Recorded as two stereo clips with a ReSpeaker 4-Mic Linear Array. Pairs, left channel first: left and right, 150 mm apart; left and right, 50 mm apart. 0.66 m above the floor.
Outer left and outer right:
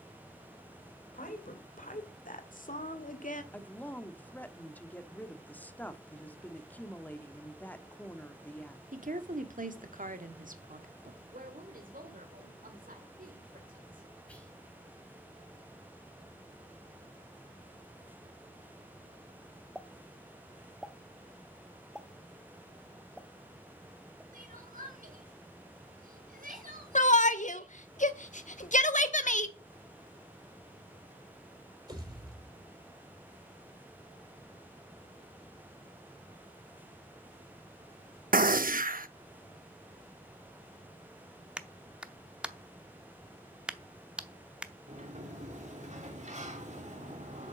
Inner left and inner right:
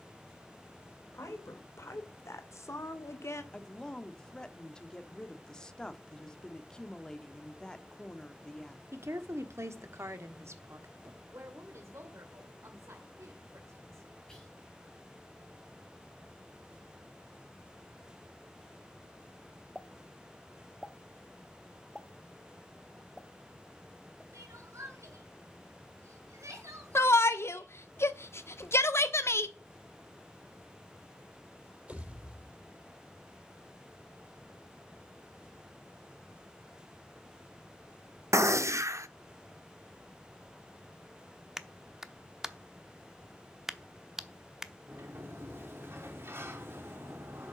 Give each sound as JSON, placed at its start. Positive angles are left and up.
{"t": 1.1, "sound": "a woman speaking", "side_deg": 60, "distance_m": 2.5}
{"t": 3.5, "sound": "a woman speaking", "side_deg": 10, "distance_m": 1.0}
{"t": 8.9, "sound": "a woman speaking", "side_deg": -65, "distance_m": 1.3}
{"t": 11.3, "sound": "a woman speaking", "side_deg": -65, "distance_m": 2.0}
{"t": 14.3, "sound": "whispering", "side_deg": 10, "distance_m": 4.0}
{"t": 19.8, "sound": "a pop", "side_deg": -5, "distance_m": 1.0}
{"t": 24.3, "sound": "crying", "side_deg": -65, "distance_m": 5.0}
{"t": 26.9, "sound": "a shout", "side_deg": 55, "distance_m": 1.1}
{"t": 31.9, "sound": "a pop", "side_deg": -25, "distance_m": 5.5}
{"t": 38.3, "sound": "a gunshot", "side_deg": -70, "distance_m": 0.6}
{"t": 41.6, "sound": "a clap", "side_deg": -5, "distance_m": 0.8}
{"t": 44.9, "sound": "a sliding door", "side_deg": -50, "distance_m": 2.0}